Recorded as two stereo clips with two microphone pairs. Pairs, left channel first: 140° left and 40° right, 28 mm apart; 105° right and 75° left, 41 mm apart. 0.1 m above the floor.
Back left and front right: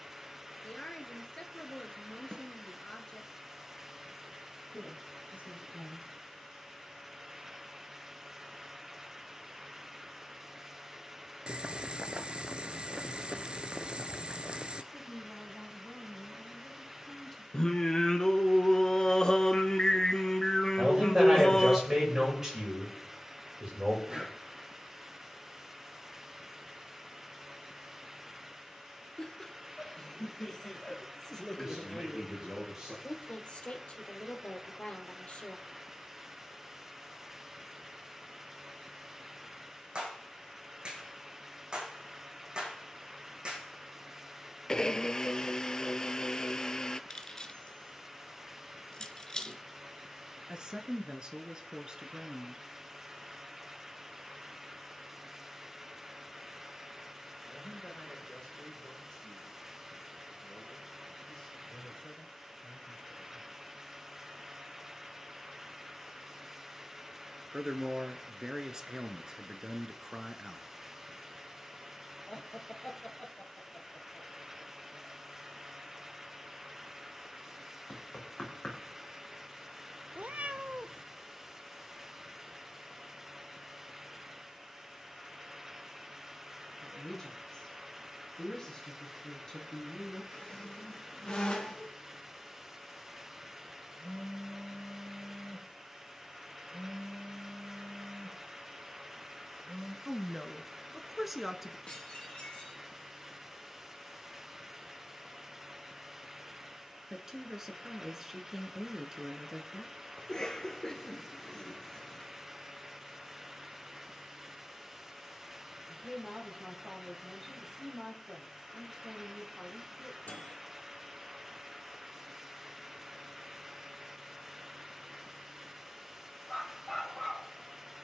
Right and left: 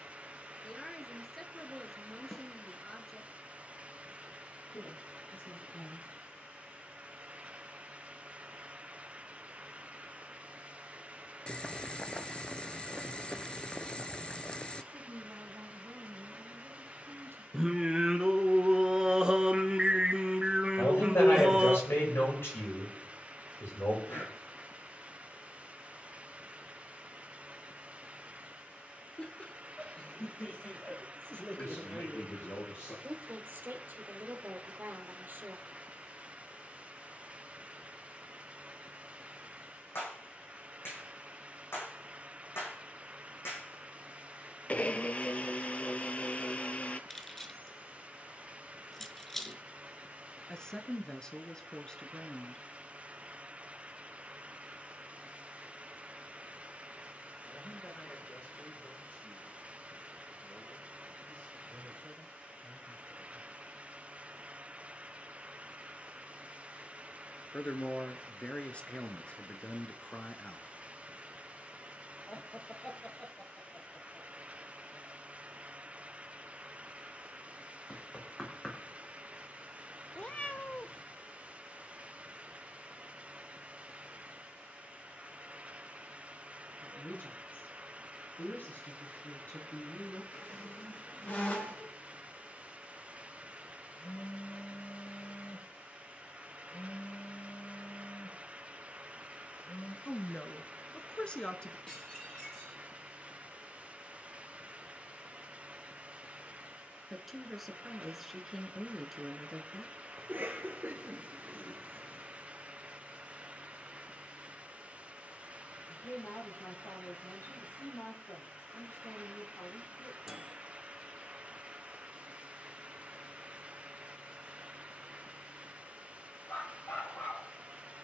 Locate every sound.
0.6 s a woman speaking: 170° left, 1.6 m
2.3 s a snare drum: 55° right, 0.9 m
4.7 s a woman speaking: 75° right, 5 m
11.5 s boiling: 50° right, 0.7 m
14.9 s a woman speaking: 55° left, 4 m
17.5 s singing: 120° left, 1.3 m
20.8 s a man speaking: 115° right, 9.5 m
24.1 s breathing: 95° right, 3.5 m
29.2 s laughter: 160° right, 1.6 m
31.6 s a man speaking: 115° right, 6 m
33.0 s a woman speaking: 105° left, 3 m
40.0 s a clap: 95° right, 5.5 m
44.7 s a blender: 160° right, 0.5 m
47.1 s keys jangling: 175° left, 1.1 m
50.5 s a woman speaking: 50° right, 1.4 m
57.5 s a man speaking: 160° right, 6.5 m
61.6 s a man speaking: 120° left, 3 m
67.5 s a man speaking: 85° right, 1.3 m
72.2 s laughter: 165° right, 3.5 m
77.9 s knocking: 170° right, 4.5 m
80.2 s a cat meowing: 45° right, 0.6 m
86.8 s a woman speaking: 145° right, 4.5 m
90.3 s a squeak: 160° right, 4 m
93.9 s a phone buzzing: 100° right, 6.5 m
100.0 s a woman speaking: 115° right, 1.1 m
101.9 s dishes clattering: 170° right, 5.5 m
107.1 s a woman speaking: straight ahead, 1.5 m
110.2 s a cough: 75° left, 1.6 m
115.9 s a woman speaking: 115° right, 4.5 m
120.3 s a microwave: 150° left, 2.5 m
126.5 s a dog barking: 130° right, 8 m